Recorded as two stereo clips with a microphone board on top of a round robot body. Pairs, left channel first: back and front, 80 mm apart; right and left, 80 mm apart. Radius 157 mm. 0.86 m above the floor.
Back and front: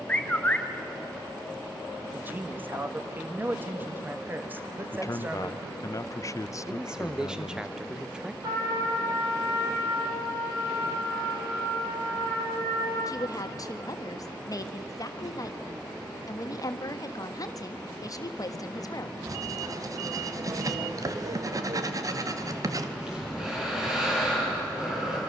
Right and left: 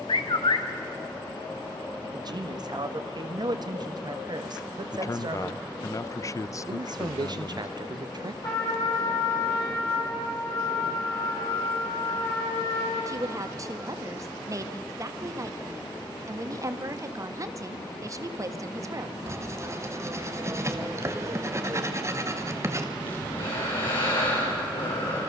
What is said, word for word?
The genius, however, paid no attention to my prayers. He turned back, and after she had slipped her hand in chapter was a trick. She would have two others made exactly like them, and when the emperor had gone hunting, they should be placed in his room.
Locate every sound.
0.1 s a bird: 105° right, 1.1 m
2.1 s a man speaking: 65° left, 1.5 m
4.9 s a man speaking: 135° right, 0.5 m
6.7 s a man speaking: 80° left, 0.7 m
8.4 s a trumpet: 45° right, 6.5 m
13.1 s a woman speaking: 135° left, 1.5 m
19.3 s writing: 40° left, 1.5 m
23.0 s breathing: 80° right, 7.5 m